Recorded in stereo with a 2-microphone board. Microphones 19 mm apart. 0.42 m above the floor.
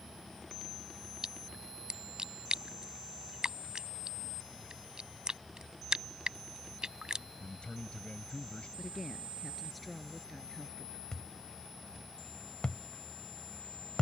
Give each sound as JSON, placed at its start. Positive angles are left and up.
{"t": 1.2, "sound": "a splash", "side_deg": -45}
{"t": 7.4, "sound": "a man speaking", "side_deg": 65}
{"t": 8.8, "sound": "a woman speaking", "side_deg": 0}
{"t": 11.1, "sound": "a thud", "side_deg": 40}